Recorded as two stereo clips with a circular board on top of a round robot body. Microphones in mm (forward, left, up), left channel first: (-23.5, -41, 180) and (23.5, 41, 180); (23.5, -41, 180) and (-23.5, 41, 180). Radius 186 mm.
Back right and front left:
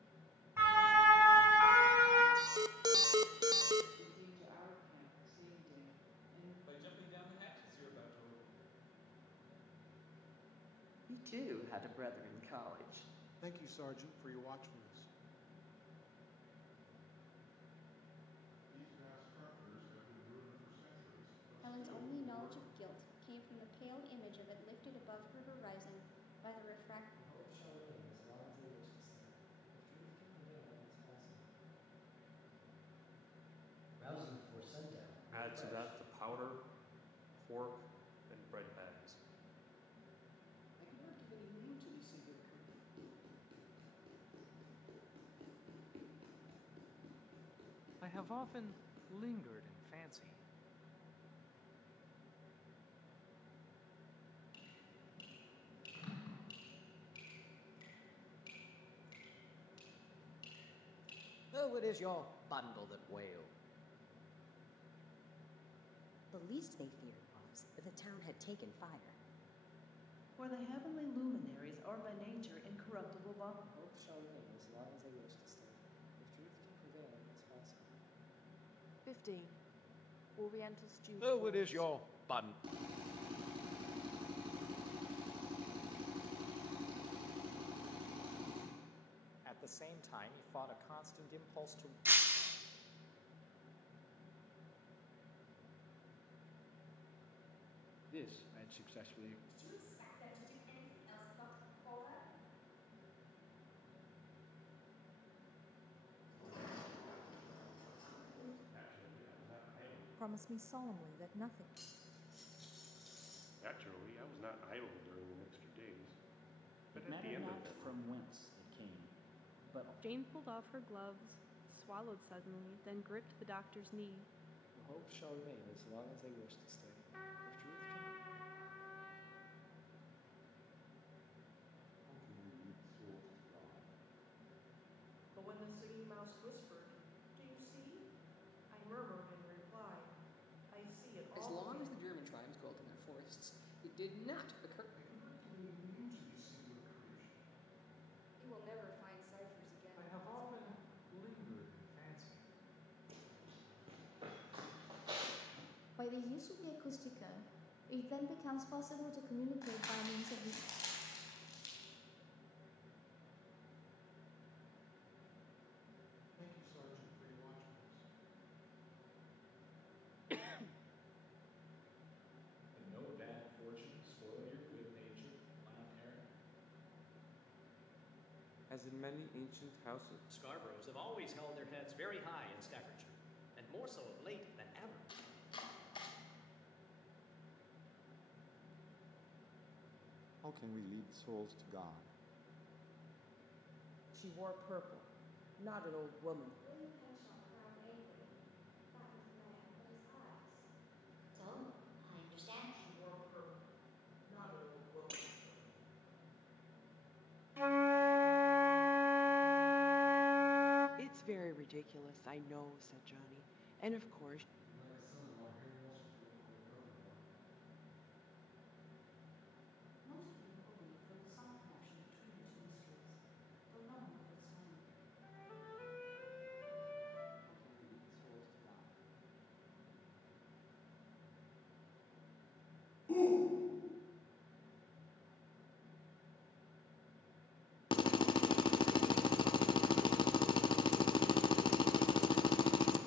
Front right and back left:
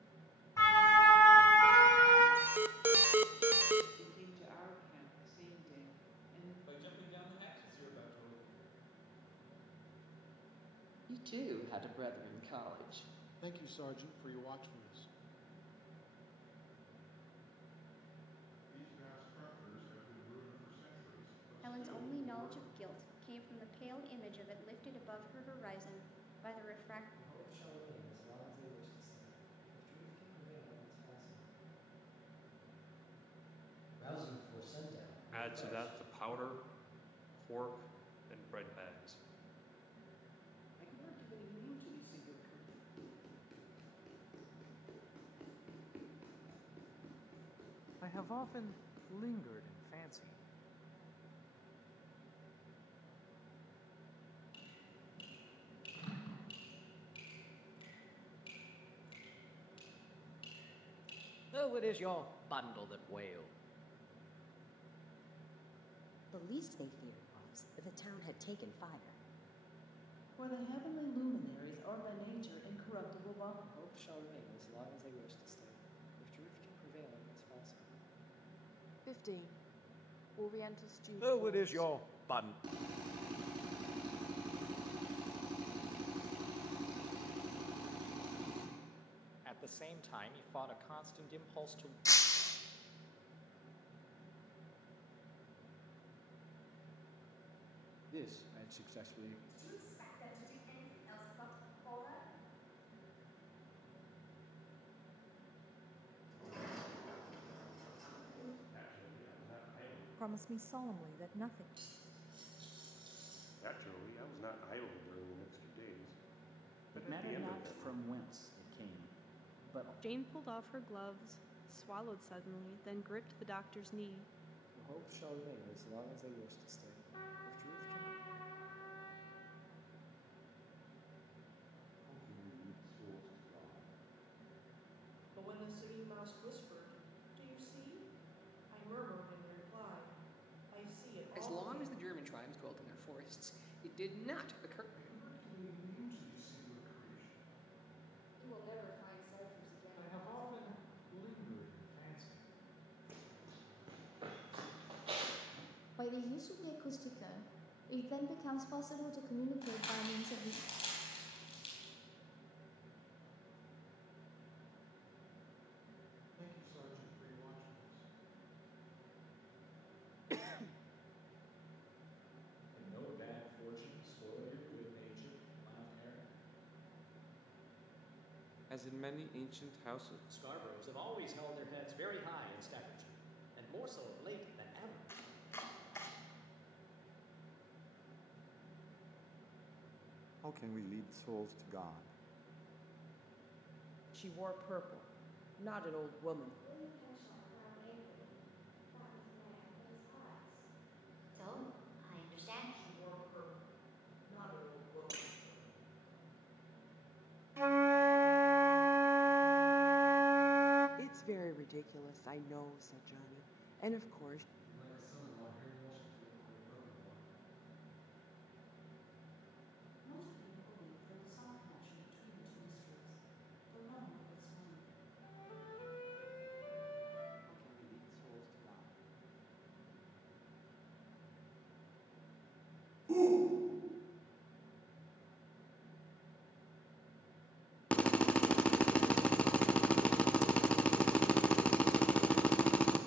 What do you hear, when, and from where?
0.6 s a siren: 5° right, 8 m; by 2.2 s 10° right, 7 m
2.4 s an alarm: 60° left, 0.8 m
4.0 s a woman speaking: 30° left, 2 m
6.7 s a man speaking: 85° right, 3.5 m
11.1 s a woman speaking: 120° left, 1.7 m
13.4 s a man speaking: 70° right, 1.0 m
18.7 s a man speaking: 15° left, 8 m
21.6 s a woman speaking: 140° right, 1.7 m
27.2 s a man speaking: 170° right, 5 m
34.0 s a man speaking: 15° right, 3.5 m
35.3 s a man speaking: 25° left, 1.6 m
40.8 s a man speaking: 130° right, 2.5 m
42.7 s running footsteps: 25° left, 5 m; by 49.0 s 75° left, 3 m
48.0 s a man speaking: 25° right, 0.6 m
54.5 s dripping: 80° right, 7.5 m
61.5 s a man speaking: 125° right, 0.9 m
66.3 s a woman speaking: 90° right, 0.9 m
70.4 s a woman speaking: 40° right, 2.5 m
73.6 s a man speaking: 20° left, 2.0 m
79.1 s a woman speaking: 85° right, 0.6 m
81.2 s a man speaking: 60° right, 0.7 m
82.6 s a drill: 85° left, 7.5 m
89.5 s a man speaking: 125° right, 1.0 m
92.0 s breaking glass: 5° right, 0.9 m
98.1 s a man speaking: 165° left, 1.2 m
99.5 s a woman speaking: 120° right, 5 m
106.3 s a sliding door: 150° right, 5.5 m
108.7 s a man speaking: 5° left, 4.5 m
110.2 s a woman speaking: 85° left, 0.9 m
111.7 s cutlery clinking: 150° left, 2.5 m
113.6 s a man speaking: 15° right, 1.9 m
116.9 s a man speaking: 85° left, 1.1 m
120.0 s a woman speaking: 15° left, 0.6 m
124.8 s a man speaking: 165° left, 1.7 m
127.1 s a trumpet: 30° right, 2.5 m
132.1 s a man speaking: 105° left, 2 m
135.4 s a woman speaking: 125° left, 3.5 m
141.3 s a man speaking: 140° right, 1.6 m
144.9 s a man speaking: 5° left, 8.5 m
148.4 s a woman speaking: 30° right, 3 m
150.0 s a man speaking: 65° right, 3.5 m
153.1 s running footsteps: 50° left, 2.0 m; by 155.7 s 105° left, 4.5 m
156.0 s a woman speaking: 85° right, 1.4 m
159.6 s crumpling: 70° right, 4 m
166.4 s a man speaking: straight behind, 3.5 m
170.3 s a cough: 120° left, 1.0 m
172.8 s a man speaking: 15° right, 4.5 m
178.7 s a man speaking: 155° right, 0.9 m
180.3 s a man speaking: 155° left, 2 m
185.1 s chopping: 120° right, 2 m
190.4 s a man speaking: 70° left, 0.8 m
194.1 s a woman speaking: 30° left, 1.1 m
196.6 s a woman speaking: 70° right, 3.5 m
201.3 s a woman speaking: 50° left, 3.5 m
202.7 s a woman speaking: 80° right, 8 m
205.1 s breaking glass: 75° left, 7 m
207.6 s a flute: 95° left, 1.1 m
211.0 s a woman speaking: 45° right, 0.6 m
214.5 s a man speaking: 20° left, 7.5 m
220.0 s a woman speaking: 45° right, 5.5 m
225.2 s a flute: 40° right, 1.9 m
227.5 s a man speaking: 150° right, 2.5 m
233.1 s a shout: 175° left, 1.5 m
237.9 s a drill: 135° right, 1.0 m